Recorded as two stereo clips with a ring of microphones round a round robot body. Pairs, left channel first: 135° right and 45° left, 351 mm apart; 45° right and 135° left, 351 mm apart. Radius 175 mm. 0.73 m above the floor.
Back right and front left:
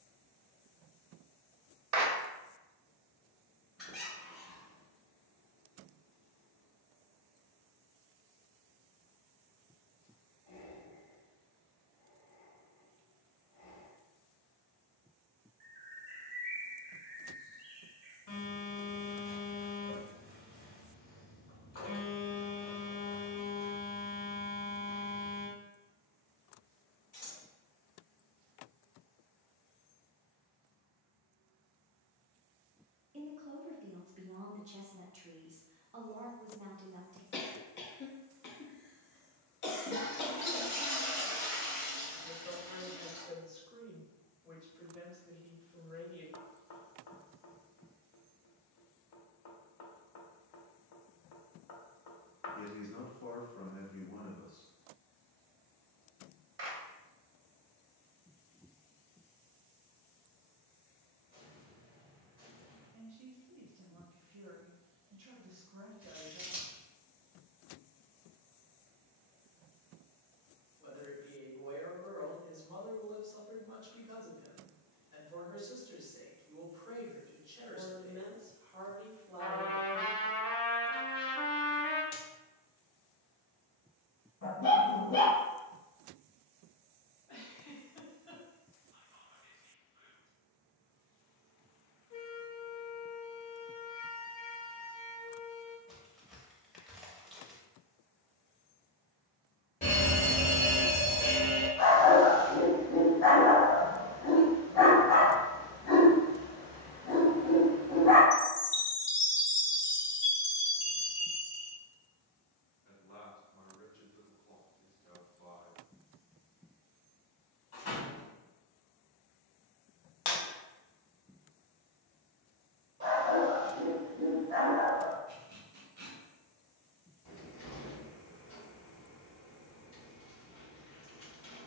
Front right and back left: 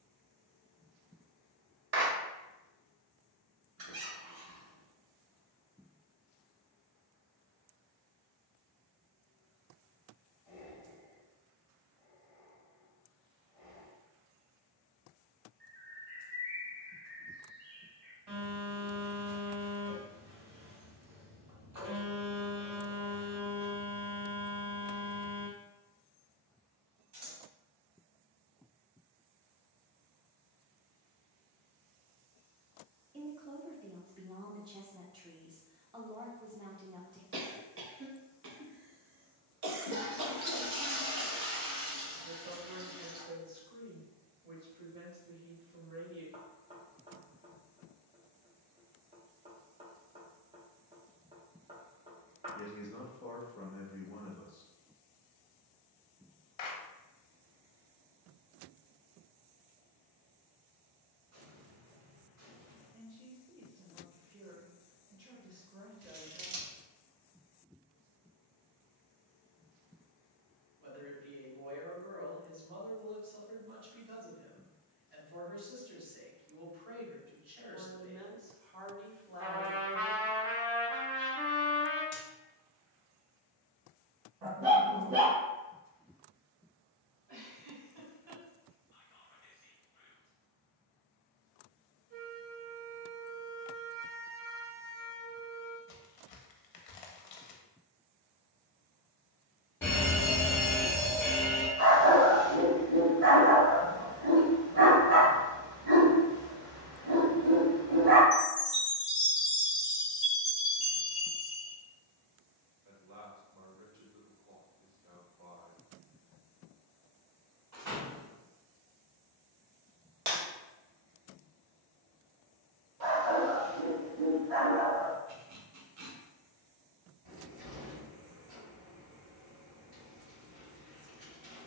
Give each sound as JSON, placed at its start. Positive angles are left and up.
{"t": 1.9, "sound": "a clap", "azimuth_deg": 80, "distance_m": 0.5}
{"t": 3.8, "sound": "a squeak", "azimuth_deg": 135, "distance_m": 1.1}
{"t": 10.5, "sound": "breathing", "azimuth_deg": -125, "distance_m": 1.0}
{"t": 15.6, "sound": "a bird", "azimuth_deg": 75, "distance_m": 0.6}
{"t": 18.3, "sound": "a phone buzzing", "azimuth_deg": 165, "distance_m": 1.8}
{"t": 27.1, "sound": "scissors", "azimuth_deg": 155, "distance_m": 1.5}
{"t": 33.1, "sound": "a woman speaking", "azimuth_deg": 80, "distance_m": 0.7}
{"t": 37.3, "sound": "a cough", "azimuth_deg": 175, "distance_m": 0.7}
{"t": 39.9, "sound": "a toilet flushing", "azimuth_deg": 165, "distance_m": 1.8}
{"t": 42.2, "sound": "a woman speaking", "azimuth_deg": 135, "distance_m": 1.8}
{"t": 46.3, "sound": "knocking", "azimuth_deg": -150, "distance_m": 0.6}
{"t": 52.5, "sound": "a man speaking", "azimuth_deg": -115, "distance_m": 0.6}
{"t": 56.6, "sound": "a clap", "azimuth_deg": -10, "distance_m": 0.6}
{"t": 61.3, "sound": "an explosion", "azimuth_deg": 120, "distance_m": 1.7}
{"t": 62.9, "sound": "a woman speaking", "azimuth_deg": 65, "distance_m": 0.7}
{"t": 66.0, "sound": "scissors", "azimuth_deg": 130, "distance_m": 0.7}
{"t": 70.8, "sound": "a man speaking", "azimuth_deg": 125, "distance_m": 1.9}
{"t": 77.7, "sound": "a woman speaking", "azimuth_deg": 125, "distance_m": 1.5}
{"t": 79.4, "sound": "a trumpet", "azimuth_deg": -155, "distance_m": 0.9}
{"t": 82.1, "sound": "a dropped coin", "azimuth_deg": -90, "distance_m": 0.6}
{"t": 84.4, "sound": "a dog barking", "azimuth_deg": 165, "distance_m": 2.0}
{"t": 87.3, "sound": "a giggle", "azimuth_deg": 140, "distance_m": 2.0}
{"t": 88.9, "sound": "whispering", "azimuth_deg": -30, "distance_m": 0.6}
{"t": 92.1, "sound": "a flute", "azimuth_deg": -165, "distance_m": 0.5}
{"t": 95.9, "sound": "a crack", "azimuth_deg": -45, "distance_m": 0.5}
{"t": 99.8, "sound": "a fire alarm", "azimuth_deg": -115, "distance_m": 1.4}
{"t": 101.8, "sound": "a dog barking", "azimuth_deg": 180, "distance_m": 1.3}
{"t": 108.3, "sound": "a chime", "azimuth_deg": -140, "distance_m": 1.1}
{"t": 112.8, "sound": "a man speaking", "azimuth_deg": 160, "distance_m": 1.2}
{"t": 117.7, "sound": "a door slam", "azimuth_deg": 175, "distance_m": 1.5}
{"t": 120.3, "sound": "breaking glass", "azimuth_deg": -160, "distance_m": 0.8}
{"t": 123.0, "sound": "a dog barking", "azimuth_deg": 120, "distance_m": 1.0}
{"t": 125.3, "sound": "a zipper", "azimuth_deg": 100, "distance_m": 0.5}
{"t": 127.2, "sound": "a cupboard door", "azimuth_deg": 155, "distance_m": 1.9}